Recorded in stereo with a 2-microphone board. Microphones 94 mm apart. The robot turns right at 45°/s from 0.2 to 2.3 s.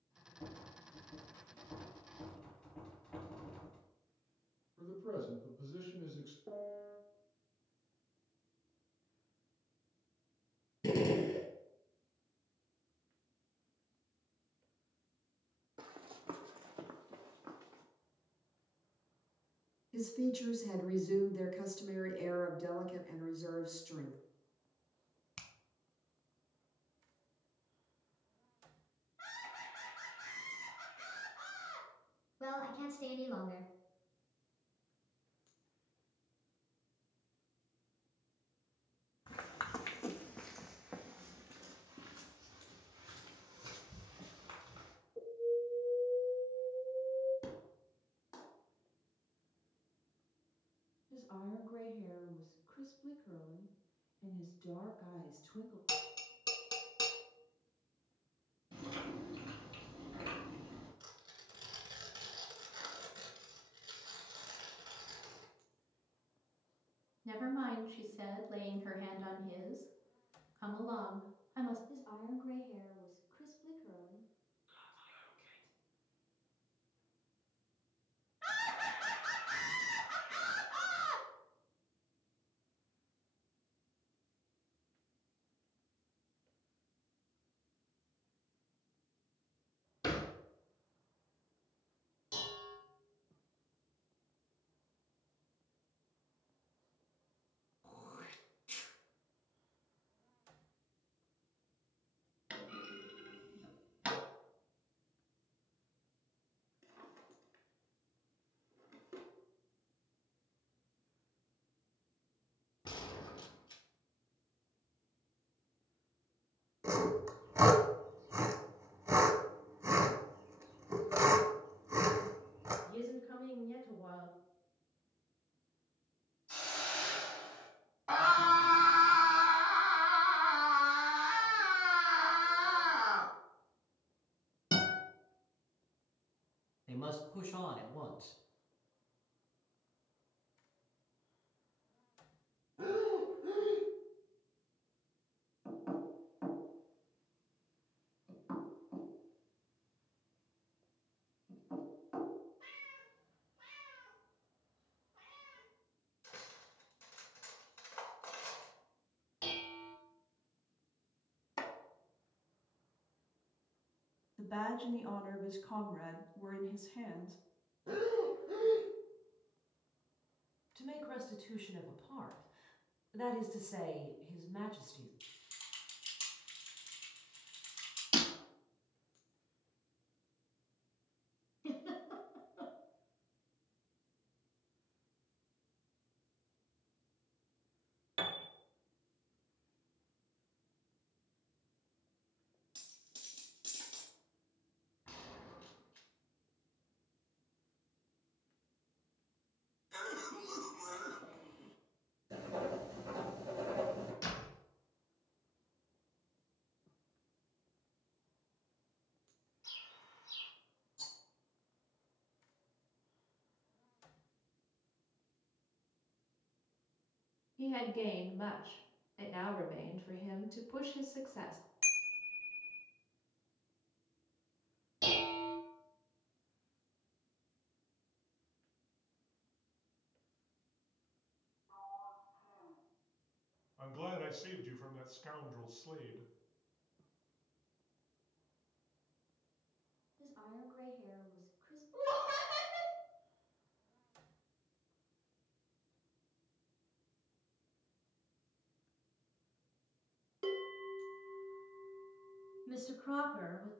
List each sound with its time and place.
0.4 s a rattle: 20° left (ahead or behind), 1.7 m; by 3.9 s 10° left (ahead or behind), 1.7 m
4.8 s a man speaking: 40° right (ahead or behind), 2.5 m
6.5 s a piano: 25° right (ahead or behind), 1.1 m
10.8 s a gunshot: 50° left (ahead or behind), 1.5 m
15.8 s running footsteps: 60° right (ahead or behind), 0.6 m; by 17.8 s 40° right (ahead or behind), 1.3 m
19.9 s a woman speaking: centre (ahead or behind), 1.2 m
25.4 s a finger snap: 10° left (ahead or behind), 1.0 m
29.2 s laughter: 45° left (ahead or behind), 1.5 m
32.4 s a woman speaking: 30° left (ahead or behind), 1.5 m
39.3 s footsteps: 60° left (ahead or behind), 0.9 m; by 45.0 s 65° right (ahead or behind), 2.5 m
45.2 s an alarm: 30° right (ahead or behind), 1.7 m
47.4 s an explosion: 40° left (ahead or behind), 1.5 m
51.1 s a woman speaking: 45° left (ahead or behind), 1.8 m
55.9 s a bell: 50° left (ahead or behind), 0.7 m
58.7 s chewing: 65° right (ahead or behind), 2.5 m
61.0 s tearing paper: 60° right (ahead or behind), 0.8 m
67.2 s a woman speaking: 35° right (ahead or behind), 1.4 m
71.9 s a woman speaking: 35° left (ahead or behind), 1.5 m
74.7 s whispering: 15° right (ahead or behind), 1.4 m
78.4 s laughter: centre (ahead or behind), 1.1 m
90.0 s a thud: 45° left (ahead or behind), 1.0 m
92.3 s dishes clattering: 60° left (ahead or behind), 1.6 m
97.8 s throat clearing: 20° left (ahead or behind), 0.7 m
102.5 s a clunk: 15° right (ahead or behind), 1.3 m
106.8 s a drawer: 35° right (ahead or behind), 1.1 m
112.8 s a gunshot: 60° left (ahead or behind), 0.6 m
116.8 s sawing: 35° right (ahead or behind), 0.6 m
122.8 s a woman speaking: 35° left (ahead or behind), 1.7 m
126.5 s a hiss: 15° left (ahead or behind), 1.7 m
128.1 s a scream: 15° right (ahead or behind), 1.7 m
134.7 s a guitar: 60° left (ahead or behind), 2 m
136.9 s a man speaking: 25° left (ahead or behind), 1.2 m
142.8 s breathing: 85° right, 2 m
145.7 s knocking: 5° right (ahead or behind), 1.4 m
152.6 s a cat meowing: 75° right (ahead or behind), 2.5 m
156.2 s cutlery clinking: 25° left (ahead or behind), 1.2 m
159.4 s dishes clattering: 25° left (ahead or behind), 0.9 m
161.6 s chopping: 45° left (ahead or behind), 0.7 m
164.4 s a woman speaking: 10° left (ahead or behind), 1.0 m
167.9 s breathing: 75° right (ahead or behind), 2 m
170.8 s a woman speaking: 10° right (ahead or behind), 1.2 m
175.2 s typing on a keyboard: 80° left, 1.9 m
178.1 s breaking glass: 70° right (ahead or behind), 1.0 m
181.6 s a giggle: 35° left (ahead or behind), 1.0 m
188.2 s a piano: 85° right, 0.5 m
192.8 s a dropped coin: 60° right (ahead or behind), 1.4 m
195.1 s a gunshot: 20° left (ahead or behind), 0.9 m
199.9 s a cough: centre (ahead or behind), 1.1 m
202.3 s writing: 45° right (ahead or behind), 2 m
204.2 s a door slam: 45° left (ahead or behind), 1.4 m
209.6 s a bird: 40° left (ahead or behind), 1.1 m
211.0 s a rattle: 65° left (ahead or behind), 1.8 m
217.6 s a woman speaking: 35° left (ahead or behind), 1.4 m
221.8 s a chime: 25° right (ahead or behind), 0.5 m
225.0 s dishes clattering: 45° right (ahead or behind), 2 m
231.7 s a sliding door: 80° left, 2 m
233.8 s a man speaking: 5° right (ahead or behind), 1.0 m
240.2 s a woman speaking: 35° right (ahead or behind), 2 m
241.9 s laughter: 25° right (ahead or behind), 1.3 m
250.4 s a bell: 50° right (ahead or behind), 0.9 m
252.7 s a woman speaking: 10° right (ahead or behind), 1.6 m